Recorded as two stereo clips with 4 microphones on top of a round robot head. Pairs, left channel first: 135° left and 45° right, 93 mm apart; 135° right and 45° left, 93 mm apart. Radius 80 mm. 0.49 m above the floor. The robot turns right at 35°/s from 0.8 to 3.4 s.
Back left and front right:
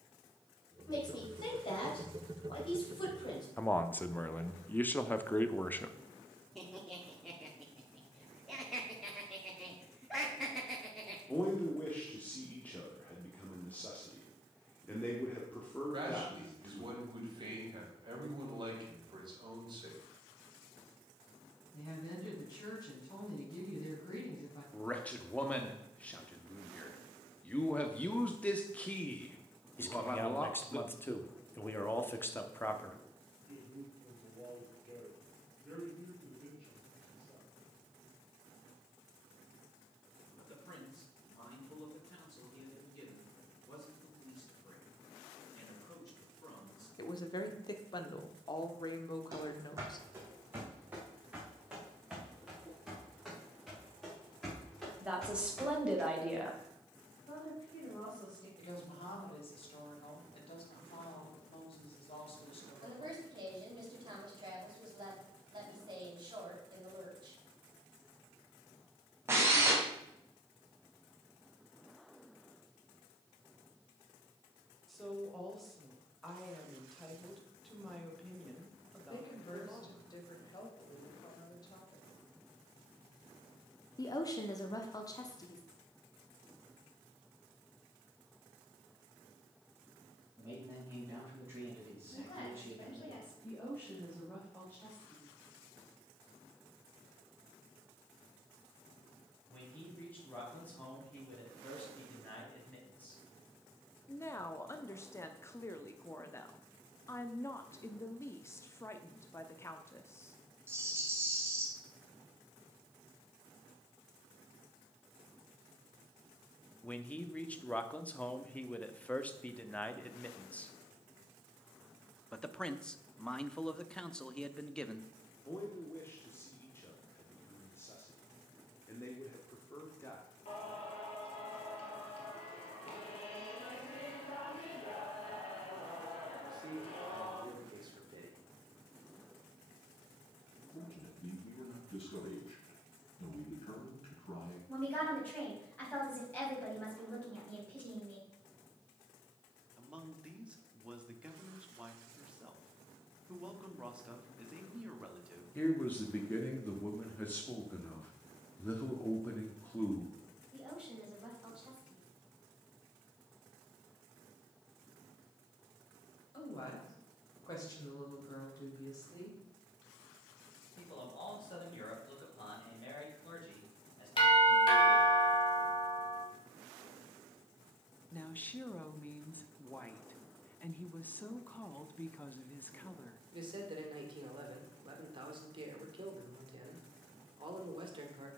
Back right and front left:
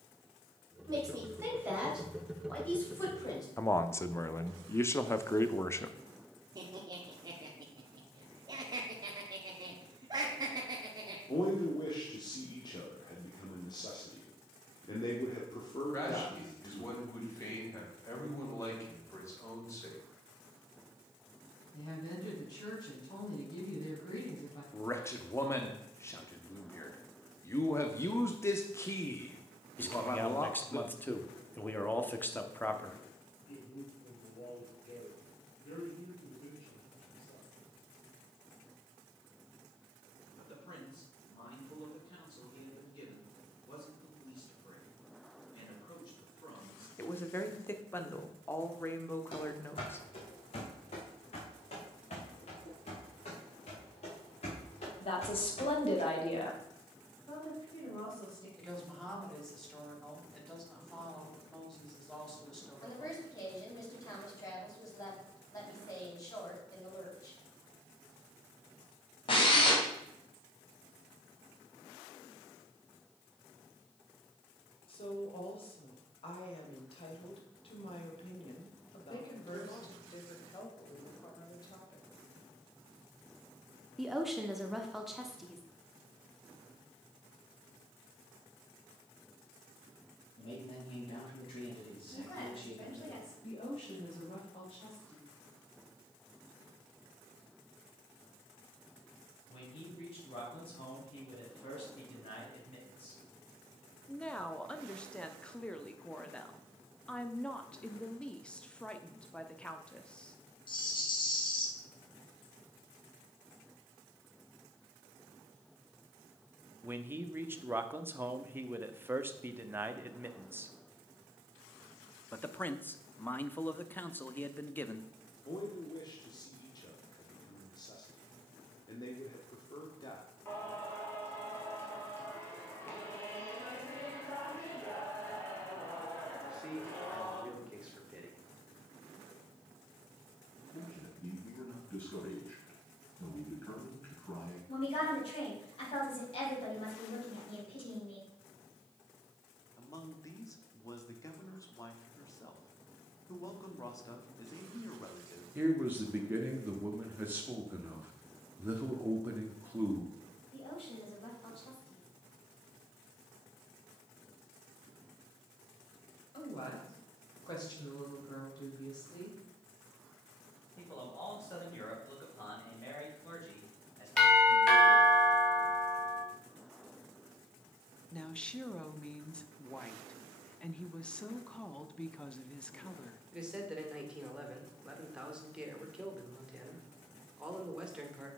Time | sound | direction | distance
0.9 | a woman speaking | 85° left | 3 m
3.6 | a man speaking | 170° right | 0.7 m
6.5 | laughter | 45° left | 1.5 m
11.3 | a man speaking | 155° right | 1.5 m
15.9 | a man speaking | 80° right | 3 m
21.7 | a woman speaking | straight behind | 4 m
24.7 | a man speaking | 160° right | 0.9 m
29.8 | a man speaking | 175° left | 1.1 m
33.5 | a man speaking | 135° right | 3 m
40.4 | a man speaking | 175° right | 5.5 m
47.0 | a woman speaking | 160° left | 1.1 m
49.3 | running footsteps | 100° right | 2 m
55.0 | a woman speaking | 125° right | 2.5 m
57.3 | a woman speaking | straight behind | 4 m
58.6 | a woman speaking | 140° left | 3 m
62.8 | a woman speaking | 85° right | 3.5 m
69.3 | a drill | 110° right | 2.5 m
74.9 | a woman speaking | 135° right | 2.5 m
79.1 | a woman speaking | straight behind | 2.5 m
84.0 | a woman speaking | 130° left | 1.2 m
90.4 | a man speaking | 115° right | 3.5 m
92.1 | a woman speaking | 170° left | 5 m
93.4 | a woman speaking | 155° right | 3 m
99.5 | a man speaking | 150° right | 4.5 m
104.1 | a woman speaking | 155° left | 0.7 m
110.7 | a rattle | 105° right | 1.7 m
116.8 | a man speaking | 80° left | 0.9 m
122.3 | a man speaking | 160° right | 0.7 m
125.4 | a man speaking | 165° right | 1.2 m
130.4 | singing | 155° left | 2.0 m
136.4 | a man speaking | 30° right | 1.4 m
140.7 | a man speaking | 155° left | 5.5 m
144.7 | a woman speaking | 155° right | 4.5 m
149.8 | a man speaking | 115° right | 1.5 m
155.6 | a man speaking | 85° left | 1.3 m
160.5 | a woman speaking | 125° right | 4 m
166.3 | a woman speaking | 175° right | 3 m
170.8 | a man speaking | 165° left | 3.5 m
174.2 | a doorbell | 145° left | 3 m
178.1 | a woman speaking | 165° left | 0.7 m
183.3 | a man speaking | 35° right | 2 m